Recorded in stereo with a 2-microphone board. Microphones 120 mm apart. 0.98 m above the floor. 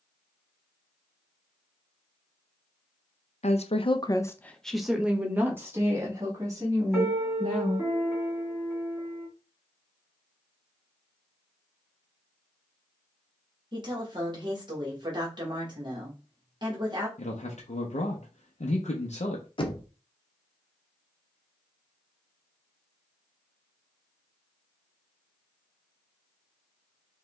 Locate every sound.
3.4 s a woman speaking: 65° left (ahead or behind), 0.6 m; by 7.8 s 35° right (ahead or behind), 2.5 m
6.9 s a piano: 10° right (ahead or behind), 1.5 m
13.7 s a woman speaking: 40° right (ahead or behind), 1.4 m
17.2 s a man speaking: 75° left (ahead or behind), 0.7 m
19.6 s knocking: 45° left (ahead or behind), 0.7 m